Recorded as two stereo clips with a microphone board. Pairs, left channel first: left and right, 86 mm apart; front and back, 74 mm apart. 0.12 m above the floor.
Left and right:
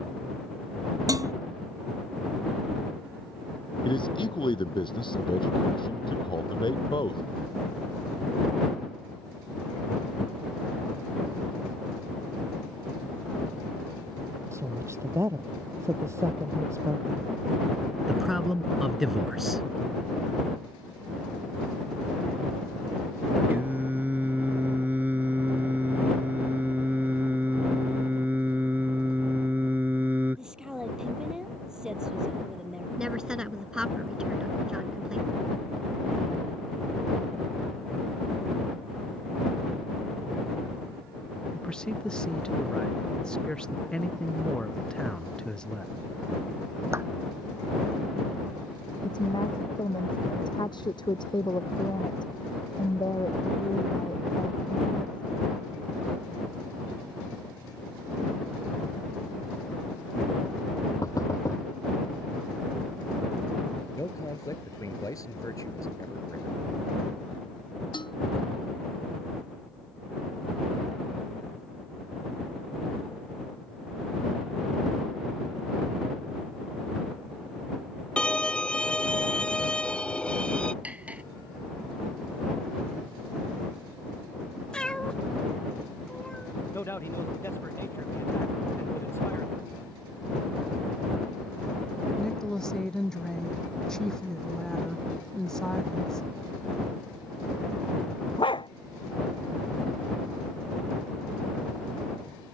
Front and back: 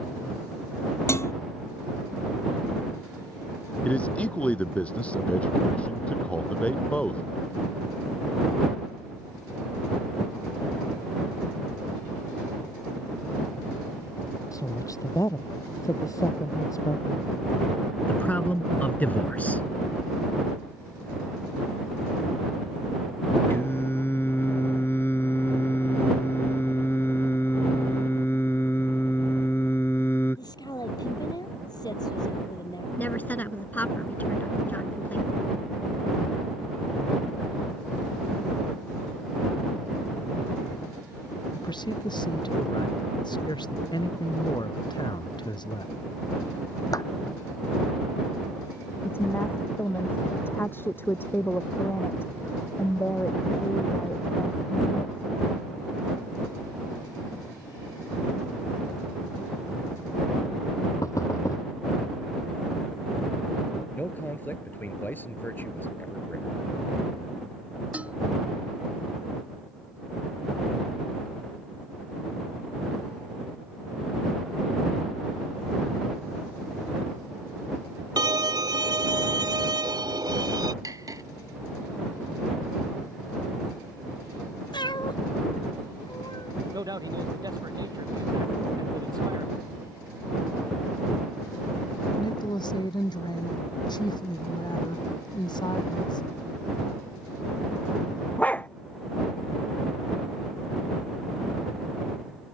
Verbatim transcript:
It is equally the business of education to cultivate both. So much the better, said the second who had spoken. The problem of divorce. Skylight Pimpernel said something for the next. Never said I was a pauper, returned Uncle John completely. He perceived the sea to the right, and scarcely anything more of the town to his left. Its massive filaments attached it to a table of granite, and there it grew by itself. No conflict between vice and virtue was ever greater. No doubt he knows the desperate nature of the attack and would inspire him. Nicholas ate and drank, chiefly the latter, in silence.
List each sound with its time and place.
1.1 s dishes clattering: 50° right
3.9 s a man speaking: 75° left
14.5 s a woman speaking: 35° right
18.1 s a man speaking: 10° right
23.5 s singing: 35° right
30.3 s a woman speaking: 10° right
33.0 s a woman speaking: 20° right
41.5 s a man speaking: 10° left
46.9 s a clap: 35° right
49.0 s a woman speaking: 60° left
61.0 s knocking: 40° left
64.0 s a man speaking: 55° left
67.9 s dishes clattering: 110° left
78.2 s a violin: 165° left
80.8 s cutlery clinking: 160° right
84.7 s a cat meowing: 10° left
86.7 s a man speaking: 150° left
92.2 s a woman speaking: 5° left
98.4 s a dog barking: 70° left